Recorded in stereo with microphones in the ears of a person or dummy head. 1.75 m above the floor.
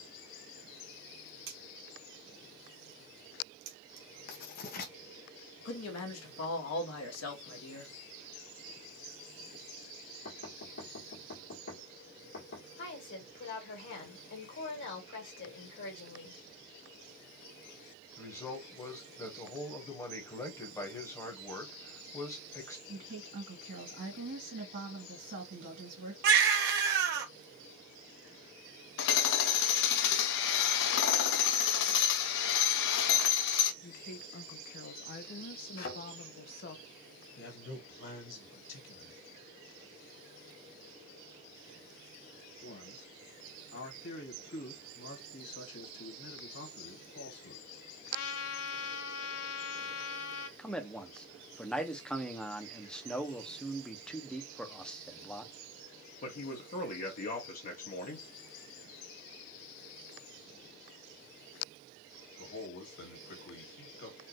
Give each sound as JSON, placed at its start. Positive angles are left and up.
{"t": 1.5, "sound": "a crack", "side_deg": -55, "distance_m": 1.0}
{"t": 4.3, "sound": "writing", "side_deg": 45, "distance_m": 0.8}
{"t": 5.7, "sound": "a man speaking", "side_deg": 75, "distance_m": 1.6}
{"t": 10.2, "sound": "knocking", "side_deg": 60, "distance_m": 1.8}
{"t": 12.8, "sound": "a woman speaking", "side_deg": 60, "distance_m": 1.9}
{"t": 18.2, "sound": "a man speaking", "side_deg": 15, "distance_m": 1.2}
{"t": 22.9, "sound": "a woman speaking", "side_deg": -55, "distance_m": 2.0}
{"t": 26.2, "sound": "a baby crying", "side_deg": -60, "distance_m": 1.0}
{"t": 29.0, "sound": "hammering", "side_deg": 60, "distance_m": 0.7}
{"t": 33.8, "sound": "a woman speaking", "side_deg": 45, "distance_m": 0.7}
{"t": 35.8, "sound": "a thud", "side_deg": 55, "distance_m": 2.0}
{"t": 37.4, "sound": "a man speaking", "side_deg": 65, "distance_m": 1.8}
{"t": 42.6, "sound": "a man speaking", "side_deg": 70, "distance_m": 2.0}
{"t": 48.1, "sound": "a trumpet", "side_deg": 70, "distance_m": 0.7}
{"t": 50.6, "sound": "a man speaking", "side_deg": 5, "distance_m": 0.8}
{"t": 56.2, "sound": "a man speaking", "side_deg": 45, "distance_m": 0.9}
{"t": 62.4, "sound": "a man speaking", "side_deg": 65, "distance_m": 2.0}